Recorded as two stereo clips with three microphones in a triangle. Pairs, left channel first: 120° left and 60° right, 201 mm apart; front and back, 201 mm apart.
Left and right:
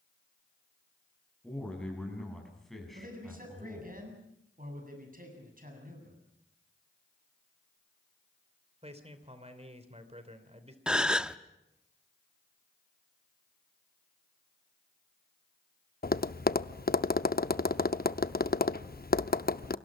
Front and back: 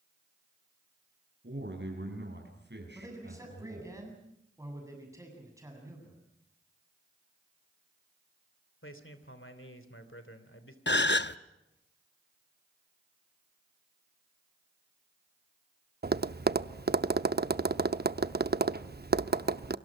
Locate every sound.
1.4 s a man speaking: 155° right, 8 m; by 4.0 s 145° right, 8 m
3.0 s a man speaking: 105° right, 7.5 m
8.8 s a man speaking: straight ahead, 3 m
10.9 s a gasp: 25° left, 0.6 m
16.0 s tapping: 150° left, 0.7 m